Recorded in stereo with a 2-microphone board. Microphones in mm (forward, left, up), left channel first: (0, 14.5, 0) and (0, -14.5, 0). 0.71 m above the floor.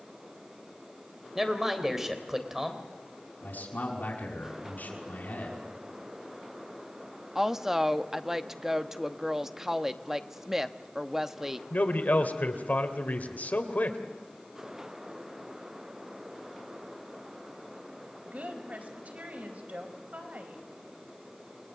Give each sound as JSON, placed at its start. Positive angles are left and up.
{"t": 1.4, "sound": "a man speaking", "side_deg": -15, "distance_m": 3.0}
{"t": 3.4, "sound": "a man speaking", "side_deg": 85, "distance_m": 5.5}
{"t": 7.3, "sound": "a woman speaking", "side_deg": -15, "distance_m": 0.9}
{"t": 11.7, "sound": "a man speaking", "side_deg": 75, "distance_m": 2.5}
{"t": 18.2, "sound": "a woman speaking", "side_deg": -65, "distance_m": 4.5}